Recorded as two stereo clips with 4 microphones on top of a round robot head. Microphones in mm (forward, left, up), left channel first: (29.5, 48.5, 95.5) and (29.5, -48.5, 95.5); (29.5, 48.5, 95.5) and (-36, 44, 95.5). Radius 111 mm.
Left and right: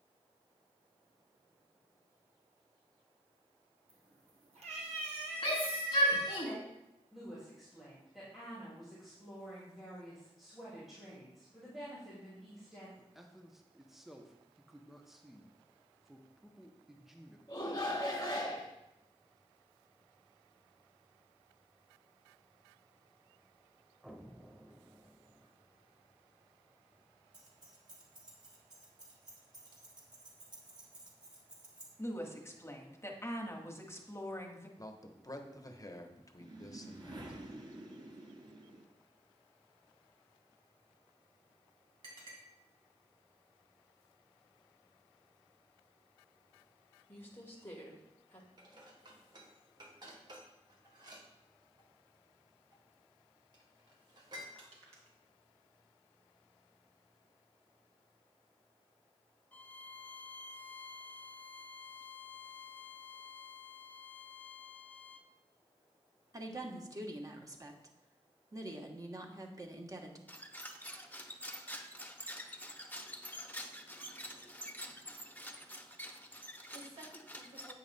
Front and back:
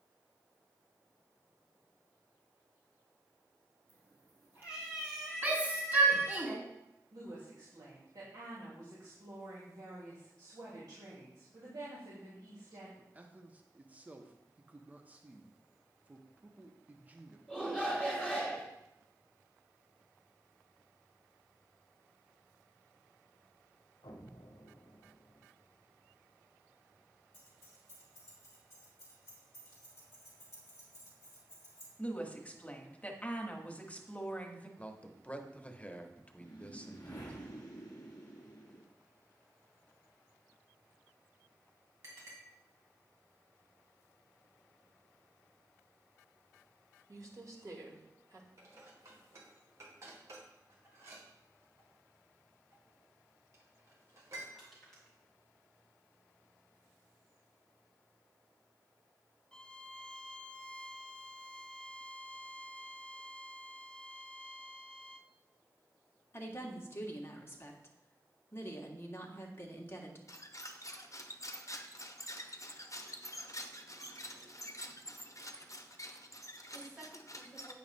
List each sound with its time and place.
3.9 s a cat meowing: 135° right, 2.5 m; by 6.4 s 35° right, 2.5 m
5.4 s a shout: 130° left, 5 m
7.1 s a woman speaking: 175° right, 2.5 m
13.0 s a man speaking: 170° right, 0.9 m
17.5 s a shout: 115° left, 1.6 m
24.0 s an explosion: 10° right, 1.2 m
27.3 s keys jangling: 45° right, 3 m
32.0 s a woman speaking: 55° left, 1.4 m
34.8 s a man speaking: 65° left, 1.1 m
36.4 s a whoosh: 45° right, 1.3 m
42.0 s a clink: 130° right, 2.5 m
47.1 s a woman speaking: 155° left, 2.5 m
48.6 s dishes clattering: 135° right, 1.6 m
54.5 s crushing: 80° right, 2.5 m
59.5 s a violin: 55° left, 0.7 m
66.3 s a woman speaking: 40° right, 1.4 m
70.3 s a squeak: 20° left, 0.9 m
76.7 s a woman speaking: 105° right, 2 m